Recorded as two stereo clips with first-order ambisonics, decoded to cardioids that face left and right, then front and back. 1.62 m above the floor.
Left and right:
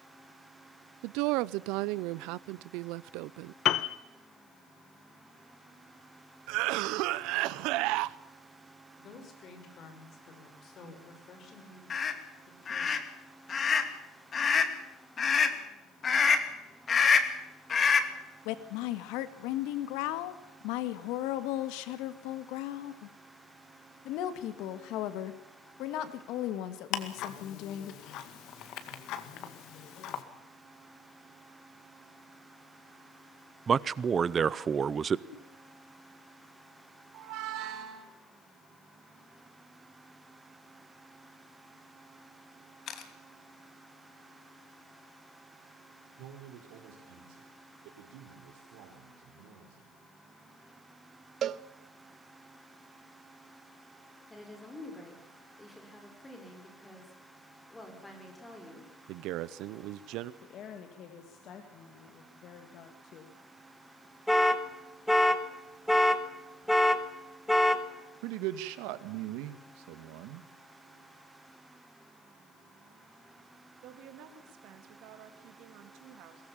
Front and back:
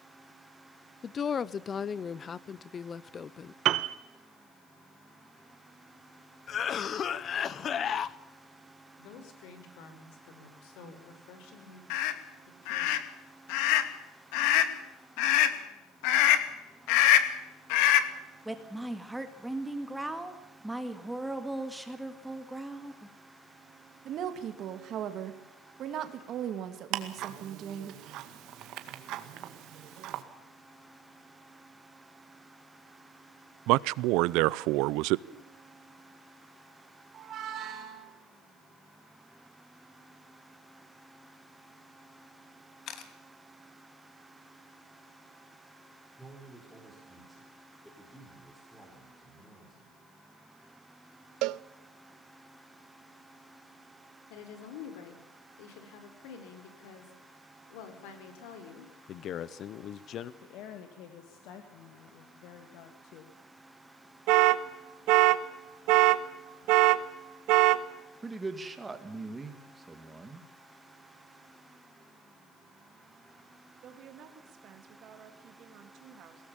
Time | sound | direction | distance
1.0 | a woman speaking | 65° right | 0.6 m
3.6 | a piano | 135° left | 1.0 m
6.5 | a cough | 60° right | 1.1 m
9.0 | a woman speaking | 30° left | 5 m
11.9 | a scream | 20° left | 2.5 m
18.4 | a woman speaking | 95° left | 2.0 m
24.1 | a woman speaking | 125° left | 2.5 m
26.9 | ticking | 135° left | 2 m
33.7 | a man speaking | 155° right | 0.6 m
35.3 | a whoosh | 85° left | 8.5 m
37.1 | a squeak | 125° right | 2.5 m
42.9 | a camera shutter | 40° left | 2.5 m
46.2 | a man speaking | 85° right | 4.5 m
51.4 | a cowbell | 145° right | 0.6 m
54.3 | a woman speaking | 5° left | 5 m
59.1 | a man speaking | 55° right | 0.8 m
60.4 | a woman speaking | 35° left | 2.5 m
64.3 | an alarm | straight behind | 1.4 m
68.2 | a man speaking | 100° right | 2 m
73.8 | a woman speaking | 130° right | 3.5 m